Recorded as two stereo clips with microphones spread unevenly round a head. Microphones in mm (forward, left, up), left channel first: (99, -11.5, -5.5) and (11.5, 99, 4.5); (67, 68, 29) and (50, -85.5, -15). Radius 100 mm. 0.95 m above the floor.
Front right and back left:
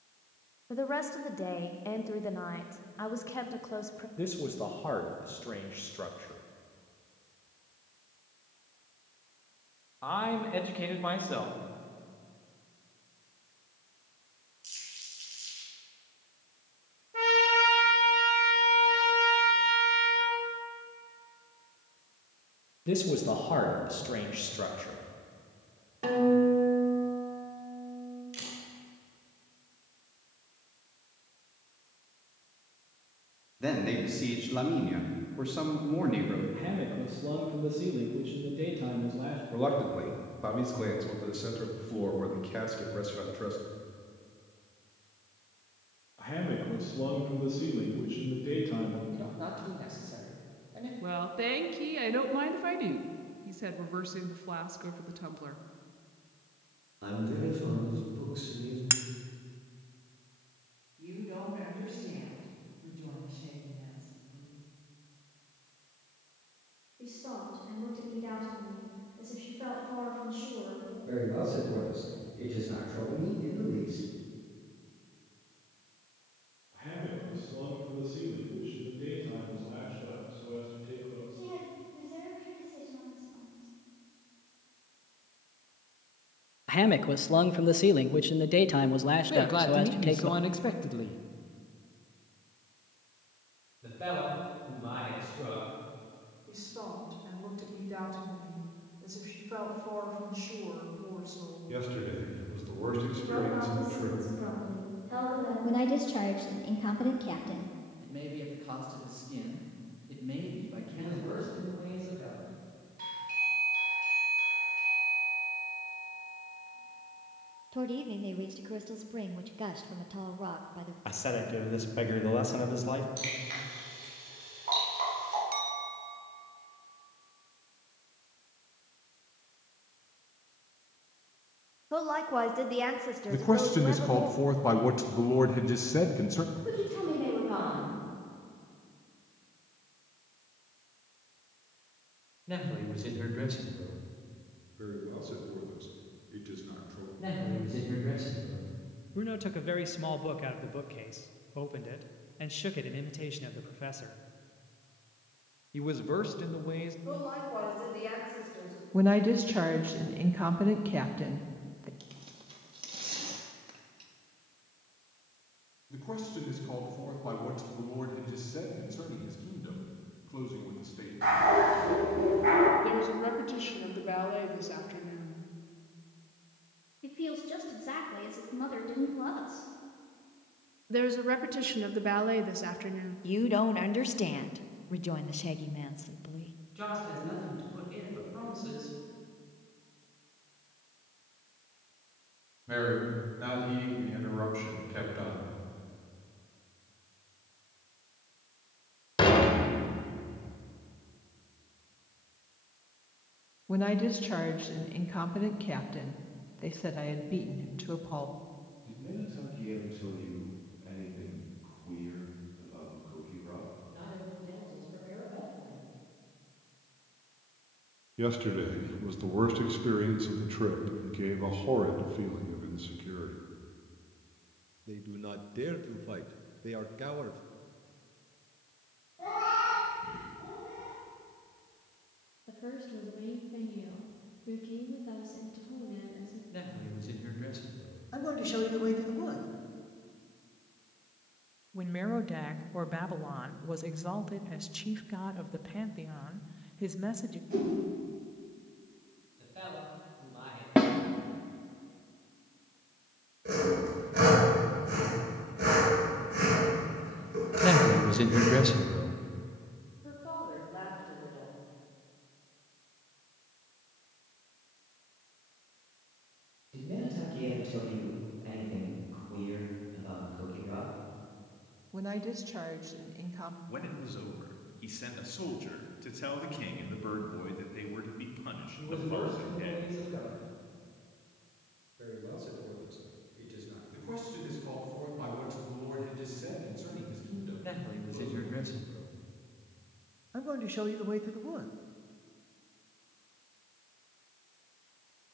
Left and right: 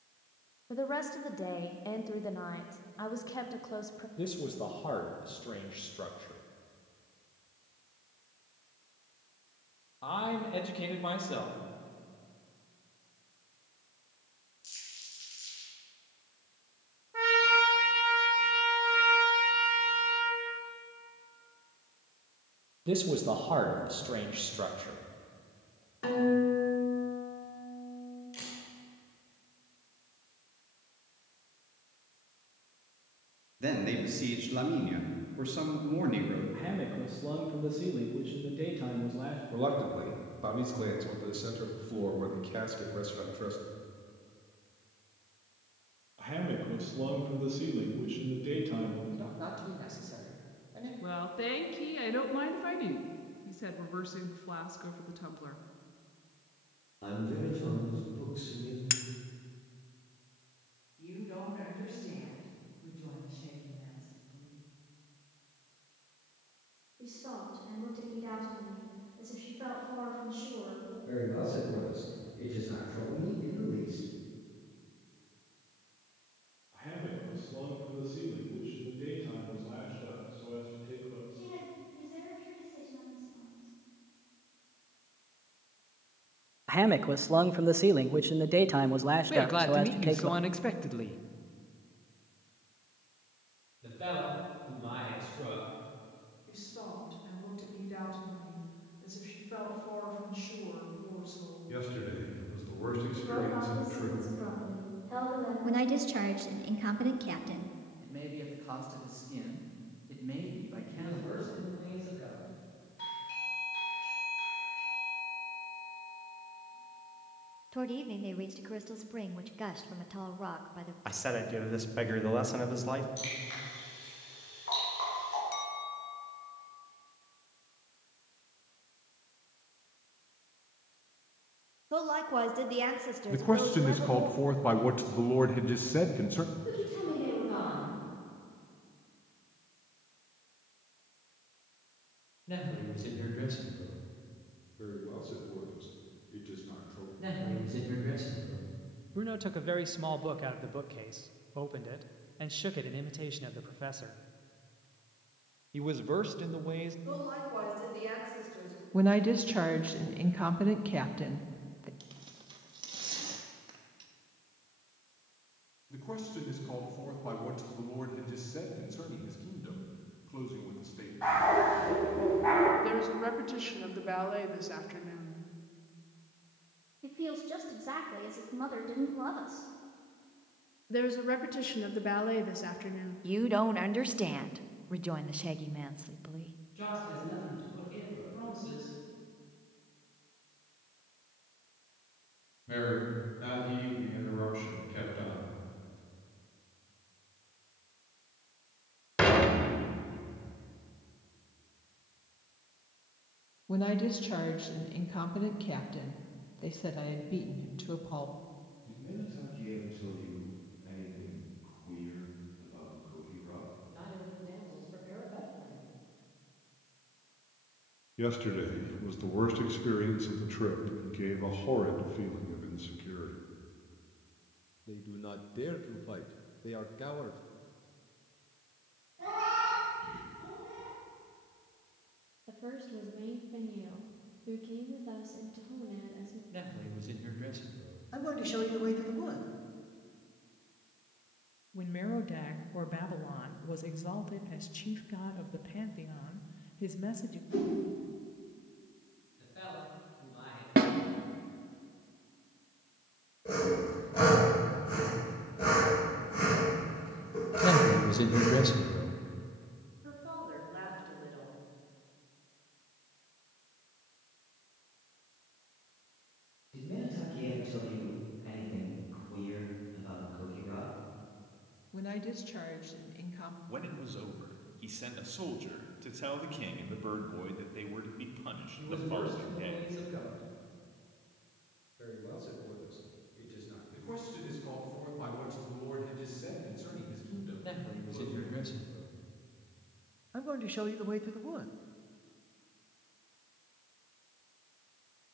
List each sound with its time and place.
0.7 s a woman speaking: 10° left, 1.1 m
4.2 s a man speaking: 20° left, 0.9 m
10.0 s a man speaking: 25° left, 1.6 m
14.6 s crumpling: 95° left, 5.5 m
17.1 s a trumpet: 170° right, 2 m
22.9 s a man speaking: 65° right, 1.0 m
26.0 s a guitar: 90° left, 2.5 m
28.3 s a camera shutter: 160° left, 2.5 m
33.6 s a man speaking: 145° right, 1.3 m
36.5 s a man speaking: 175° right, 1.0 m
39.5 s a man speaking: 140° right, 1.5 m
46.2 s a man speaking: 120° right, 1.4 m
49.1 s a man speaking: 165° right, 1.8 m
51.0 s a woman speaking: 120° left, 0.7 m
57.0 s a man speaking: 145° left, 3 m
58.9 s cutlery clinking: 55° left, 0.5 m
61.0 s a woman speaking: 110° left, 3 m
67.0 s a woman speaking: 165° right, 4 m
71.1 s a man speaking: 100° left, 5 m
76.7 s a man speaking: straight behind, 3.5 m
81.3 s a woman speaking: 65° left, 4 m
86.7 s a man speaking: 30° right, 0.5 m
89.3 s a man speaking: 15° right, 0.7 m
93.8 s a man speaking: 155° right, 5 m
96.5 s a woman speaking: 60° left, 4 m
101.7 s a man speaking: 90° left, 3.5 m
103.1 s a woman speaking: 175° left, 4.5 m
105.6 s a woman speaking: 120° right, 0.9 m
108.0 s a man speaking: 165° right, 1.7 m
110.9 s a man speaking: 115° left, 5.5 m
113.0 s a doorbell: 115° left, 2.5 m
117.7 s a woman speaking: 170° right, 0.6 m
121.0 s a man speaking: 15° right, 1.4 m
123.2 s dripping: 110° left, 4 m
125.5 s a clink: 115° left, 1.2 m
131.9 s a woman speaking: 140° right, 0.6 m
133.3 s a man speaking: 10° right, 0.7 m
136.6 s a woman speaking: 50° left, 4 m
142.5 s a man speaking: 45° left, 3 m
144.8 s a man speaking: 150° left, 2 m
147.2 s a man speaking: 130° right, 2.0 m
149.2 s a man speaking: 65° right, 0.6 m
155.7 s a man speaking: 65° right, 0.7 m
157.1 s a woman speaking: 135° right, 4 m
158.9 s a woman speaking: 155° right, 0.5 m
162.0 s tearing paper: 165° right, 0.5 m
165.9 s a man speaking: 10° left, 2.0 m
171.2 s a dog barking: 160° left, 2 m
172.8 s a woman speaking: 10° right, 1.7 m
177.0 s a woman speaking: 30° right, 1.3 m
180.9 s a woman speaking: 135° left, 0.6 m
183.2 s a woman speaking: 20° right, 0.7 m
186.8 s a woman speaking: 45° left, 6 m
192.7 s a man speaking: 60° left, 6 m
199.2 s dishes clattering: 5° left, 2.5 m
203.7 s a woman speaking: 20° left, 0.9 m
208.8 s a man speaking: 85° left, 5 m
213.9 s a man speaking: straight behind, 3.5 m
218.2 s a man speaking: 125° left, 1.0 m
224.9 s a man speaking: 150° left, 0.6 m
229.2 s a cat meowing: 130° right, 4 m
232.5 s a woman speaking: 65° right, 1.3 m
236.5 s a man speaking: 70° right, 1.7 m
238.1 s a man speaking: 15° left, 2 m
241.7 s a woman speaking: 40° left, 0.9 m
247.5 s a whoosh: 110° left, 5.5 m
249.4 s a man speaking: 90° left, 6 m
250.8 s a snare drum: 150° right, 0.7 m
253.4 s sawing: 150° left, 4.5 m
257.6 s a man speaking: 15° left, 0.9 m
260.0 s a woman speaking: 125° right, 2.5 m
266.7 s a man speaking: 105° left, 3 m
271.9 s a woman speaking: 60° left, 0.9 m
273.7 s a man speaking: 55° right, 1.4 m
278.8 s a man speaking: 125° right, 3.5 m
282.0 s a man speaking: 130° left, 3.5 m
283.9 s a man speaking: 130° left, 4 m
287.6 s a man speaking: 20° left, 2.0 m
290.3 s a man speaking: 155° right, 0.5 m